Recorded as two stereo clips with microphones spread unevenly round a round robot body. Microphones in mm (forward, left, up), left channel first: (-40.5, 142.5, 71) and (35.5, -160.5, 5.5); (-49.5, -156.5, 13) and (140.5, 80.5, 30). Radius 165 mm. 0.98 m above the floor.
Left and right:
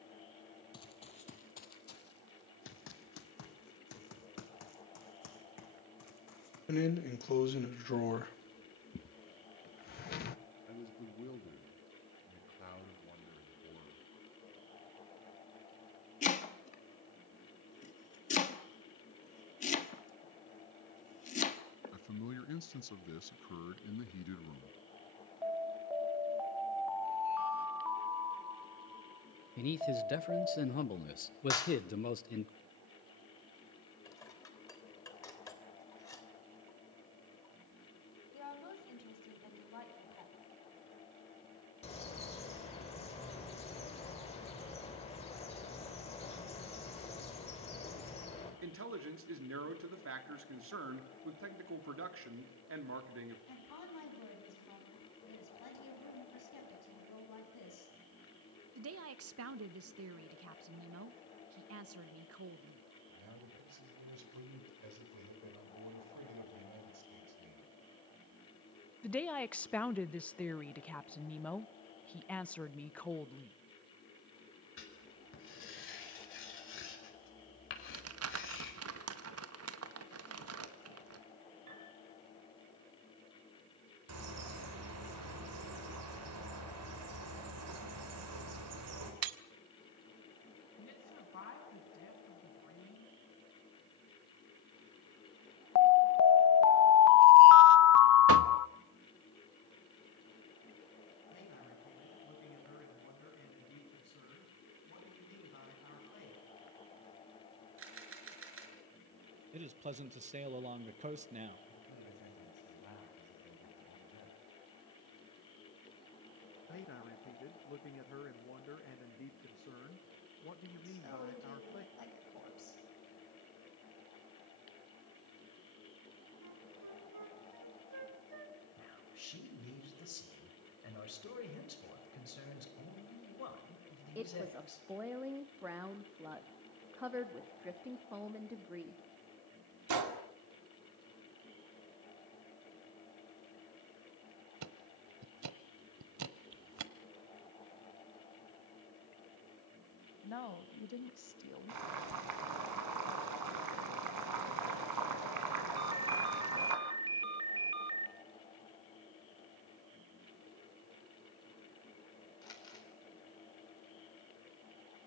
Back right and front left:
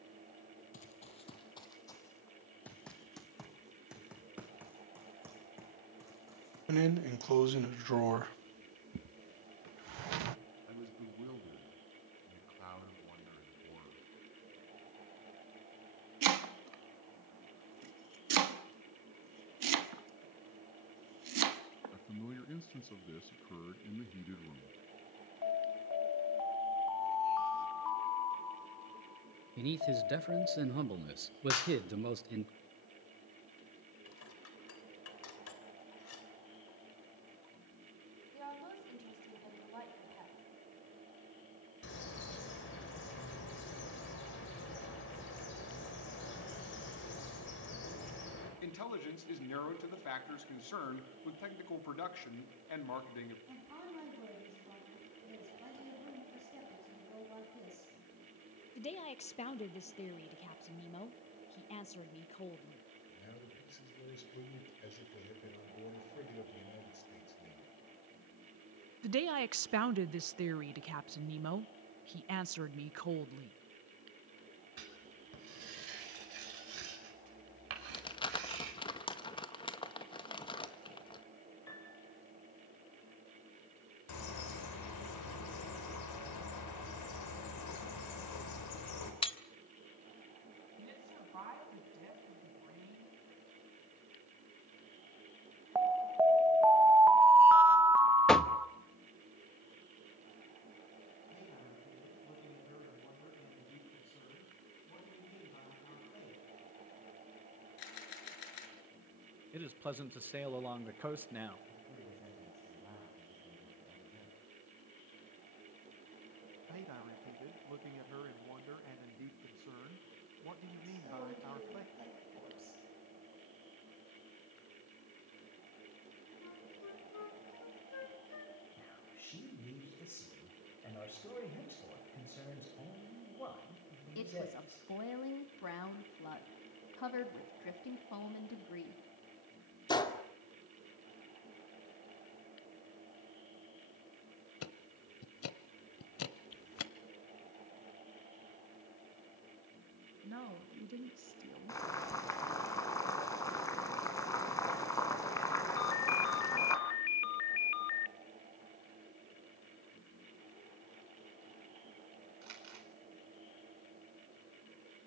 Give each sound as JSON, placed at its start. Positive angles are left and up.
{"t": 0.7, "sound": "running footsteps", "azimuth_deg": 165, "distance_m": 1.5}
{"t": 6.7, "sound": "a drawer", "azimuth_deg": 45, "distance_m": 0.5}
{"t": 10.7, "sound": "a man speaking", "azimuth_deg": 40, "distance_m": 2.0}
{"t": 16.2, "sound": "chopping", "azimuth_deg": 35, "distance_m": 1.4}
{"t": 21.9, "sound": "a man speaking", "azimuth_deg": 150, "distance_m": 0.6}
{"t": 25.4, "sound": "an alarm", "azimuth_deg": -155, "distance_m": 3.0}
{"t": 29.6, "sound": "a man speaking", "azimuth_deg": 45, "distance_m": 0.7}
{"t": 31.5, "sound": "a clap", "azimuth_deg": -175, "distance_m": 1.7}
{"t": 34.0, "sound": "dishes clattering", "azimuth_deg": -175, "distance_m": 3.0}
{"t": 38.3, "sound": "a woman speaking", "azimuth_deg": 75, "distance_m": 6.0}
{"t": 41.8, "sound": "a bird", "azimuth_deg": 175, "distance_m": 5.0}
{"t": 48.6, "sound": "a man speaking", "azimuth_deg": -120, "distance_m": 2.5}
{"t": 53.5, "sound": "a woman speaking", "azimuth_deg": 135, "distance_m": 7.5}
{"t": 58.8, "sound": "a woman speaking", "azimuth_deg": -65, "distance_m": 1.2}
{"t": 63.1, "sound": "a man speaking", "azimuth_deg": -75, "distance_m": 5.5}
{"t": 69.0, "sound": "a woman speaking", "azimuth_deg": 10, "distance_m": 0.6}
{"t": 74.8, "sound": "writing", "azimuth_deg": 50, "distance_m": 5.0}
{"t": 77.9, "sound": "crumpling", "azimuth_deg": -60, "distance_m": 1.7}
{"t": 81.7, "sound": "a piano", "azimuth_deg": -50, "distance_m": 5.0}
{"t": 84.1, "sound": "a bird", "azimuth_deg": -110, "distance_m": 5.0}
{"t": 89.2, "sound": "breaking glass", "azimuth_deg": -55, "distance_m": 1.3}
{"t": 90.8, "sound": "a woman speaking", "azimuth_deg": 55, "distance_m": 7.0}
{"t": 95.8, "sound": "an alarm", "azimuth_deg": 135, "distance_m": 1.4}
{"t": 98.3, "sound": "knocking", "azimuth_deg": -40, "distance_m": 1.1}
{"t": 101.3, "sound": "a man speaking", "azimuth_deg": 160, "distance_m": 9.0}
{"t": 107.8, "sound": "a camera shutter", "azimuth_deg": -125, "distance_m": 6.0}
{"t": 109.5, "sound": "a man speaking", "azimuth_deg": -35, "distance_m": 1.0}
{"t": 111.7, "sound": "a man speaking", "azimuth_deg": 130, "distance_m": 6.0}
{"t": 116.7, "sound": "a man speaking", "azimuth_deg": 45, "distance_m": 1.1}
{"t": 120.8, "sound": "a woman speaking", "azimuth_deg": 125, "distance_m": 7.0}
{"t": 126.4, "sound": "a flute", "azimuth_deg": -100, "distance_m": 2.5}
{"t": 128.8, "sound": "a man speaking", "azimuth_deg": 150, "distance_m": 5.0}
{"t": 134.2, "sound": "a woman speaking", "azimuth_deg": -155, "distance_m": 1.6}
{"t": 139.9, "sound": "a gunshot", "azimuth_deg": -55, "distance_m": 2.5}
{"t": 144.6, "sound": "ticking", "azimuth_deg": -105, "distance_m": 1.0}
{"t": 150.2, "sound": "a woman speaking", "azimuth_deg": 105, "distance_m": 1.8}
{"t": 151.7, "sound": "boiling", "azimuth_deg": -50, "distance_m": 4.0}
{"t": 155.8, "sound": "a ringtone", "azimuth_deg": -160, "distance_m": 0.5}
{"t": 162.4, "sound": "crumpling", "azimuth_deg": 25, "distance_m": 4.5}